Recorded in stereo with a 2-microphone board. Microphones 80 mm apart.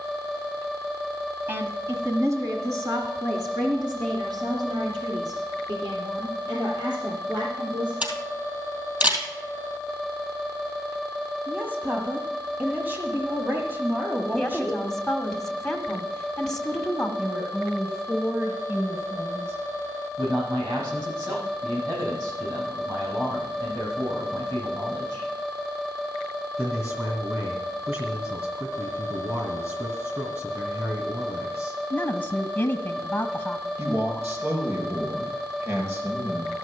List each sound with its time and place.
1.5 s a woman speaking: 25° right (ahead or behind), 1.0 m; by 7.9 s 75° right (ahead or behind), 5.5 m
8.0 s a camera shutter: 20° right (ahead or behind), 2.5 m
11.5 s a woman speaking: 25° right (ahead or behind), 1.7 m
14.4 s a woman speaking: 5° left (ahead or behind), 1.6 m
17.2 s a woman speaking: 30° right (ahead or behind), 4 m
20.2 s a man speaking: 55° right (ahead or behind), 6.5 m
26.6 s a man speaking: 35° right (ahead or behind), 2.5 m
31.9 s a woman speaking: 25° left (ahead or behind), 1.2 m
33.8 s a man speaking: 30° right (ahead or behind), 4 m